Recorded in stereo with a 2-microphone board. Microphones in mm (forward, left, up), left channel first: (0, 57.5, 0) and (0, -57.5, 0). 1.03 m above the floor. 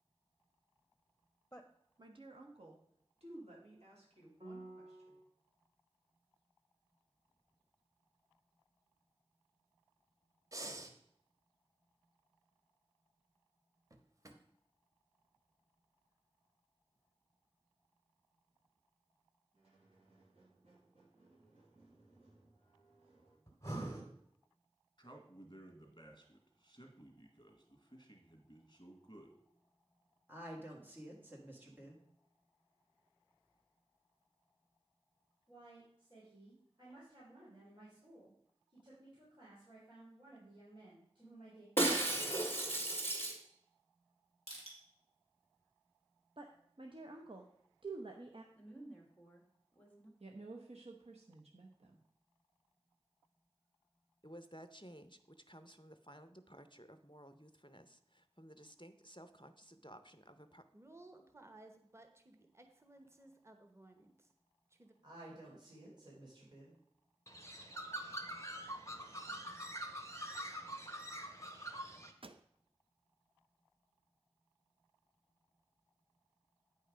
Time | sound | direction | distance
1.5 | a woman speaking | 15° left (ahead or behind) | 0.7 m
4.4 | a piano | 75° right (ahead or behind) | 1.9 m
10.5 | breathing | 30° right (ahead or behind) | 0.8 m
13.9 | a drawer | 30° right (ahead or behind) | 0.9 m
19.5 | a squeak | 70° right (ahead or behind) | 5.5 m
23.5 | breathing | 30° left (ahead or behind) | 2 m
25.0 | a man speaking | 45° left (ahead or behind) | 1.7 m
30.3 | a woman speaking | 20° right (ahead or behind) | 2 m
35.5 | a woman speaking | 45° right (ahead or behind) | 3.5 m
41.8 | breaking glass | 20° left (ahead or behind) | 2 m
44.5 | crushing | 70° right (ahead or behind) | 3 m
46.4 | a woman speaking | 55° right (ahead or behind) | 0.8 m
48.5 | a woman speaking | 15° left (ahead or behind) | 2.0 m
50.2 | a woman speaking | 80° right | 1.0 m
54.2 | a woman speaking | 50° left (ahead or behind) | 0.6 m
60.7 | a woman speaking | 25° right (ahead or behind) | 1.0 m
65.0 | a woman speaking | 45° right (ahead or behind) | 3.5 m
67.3 | a bird | 30° left (ahead or behind) | 0.9 m
72.2 | a pop | 60° right (ahead or behind) | 0.5 m